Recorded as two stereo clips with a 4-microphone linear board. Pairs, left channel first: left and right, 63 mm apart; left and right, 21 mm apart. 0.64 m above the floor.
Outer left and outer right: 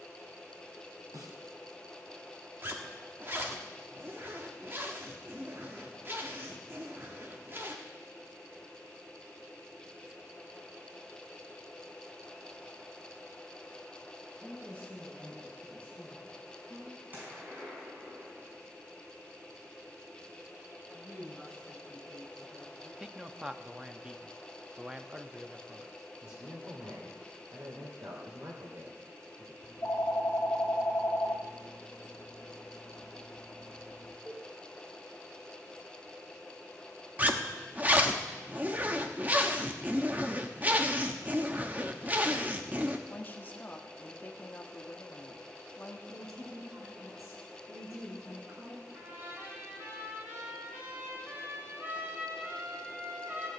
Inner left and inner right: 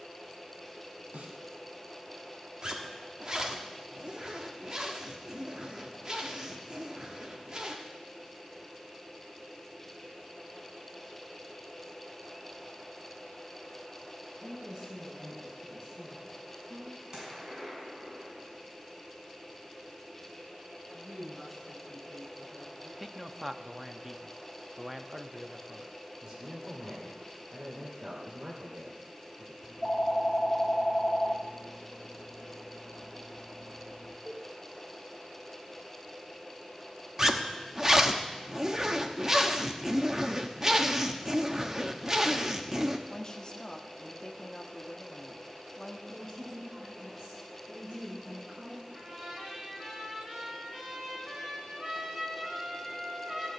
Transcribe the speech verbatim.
Ignofà dove è vivo, dove è ancora vivo da fuori. Bisogna come? Allora, no, guarda che... When she stopped and taking off her wedding ring, while taking progress, indeed, and call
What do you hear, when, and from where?
1.1 s a snare drum: 75° right (ahead or behind), 2.5 m
2.6 s a zipper: 40° right (ahead or behind), 1.5 m
14.4 s a woman speaking: 35° right (ahead or behind), 7.5 m
17.1 s a gunshot: 30° right (ahead or behind), 5.5 m
20.9 s a woman speaking: 10° right (ahead or behind), 8 m
23.0 s a man speaking: 10° right (ahead or behind), 0.6 m
26.2 s a man speaking: 50° right (ahead or behind), 2.5 m
29.6 s a phone ringing: 30° left (ahead or behind), 1.3 m
34.2 s a cowbell: 60° right (ahead or behind), 4.5 m
37.2 s a zipper: 25° right (ahead or behind), 0.9 m
43.1 s a woman speaking: 30° left (ahead or behind), 1.2 m
46.1 s a woman speaking: 45° right (ahead or behind), 6.5 m
48.9 s a trumpet: 30° right (ahead or behind), 4 m